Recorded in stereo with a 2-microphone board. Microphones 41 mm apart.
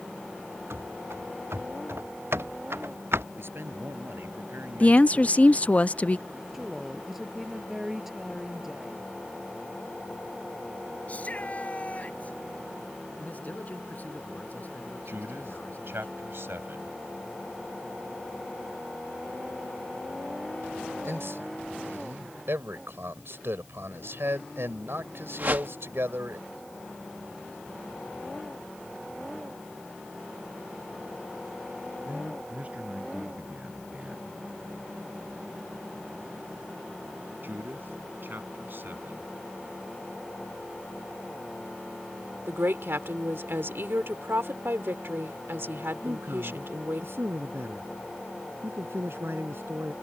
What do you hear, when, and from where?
0.7 s running footsteps: 85° right; by 3.2 s 75° right (ahead or behind)
3.4 s a man speaking: 70° right (ahead or behind)
4.8 s a woman speaking: 35° left (ahead or behind)
6.3 s a woman speaking: 5° right (ahead or behind)
11.1 s a shout: 40° left (ahead or behind)
13.2 s a man speaking: 45° left (ahead or behind)
15.1 s a man speaking: 75° right (ahead or behind)
21.1 s a man speaking: 75° right (ahead or behind)
25.4 s a whoosh: 50° right (ahead or behind)
32.0 s a man speaking: 35° right (ahead or behind)
37.4 s a man speaking: 55° right (ahead or behind)
42.5 s a woman speaking: 70° right (ahead or behind)
46.0 s a man speaking: 75° right (ahead or behind)